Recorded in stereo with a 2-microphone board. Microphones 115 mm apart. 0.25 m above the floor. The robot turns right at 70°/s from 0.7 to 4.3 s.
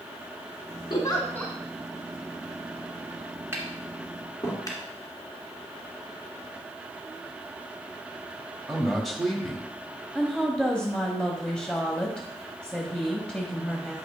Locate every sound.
0.9 s a giggle: 135° left, 1.4 m; by 1.6 s straight behind, 1.4 m
3.5 s tapping: 20° right (ahead or behind), 1.8 m; by 4.8 s 30° left (ahead or behind), 1.8 m
8.7 s a man speaking: centre (ahead or behind), 1.1 m
10.2 s a woman speaking: 10° left (ahead or behind), 1.0 m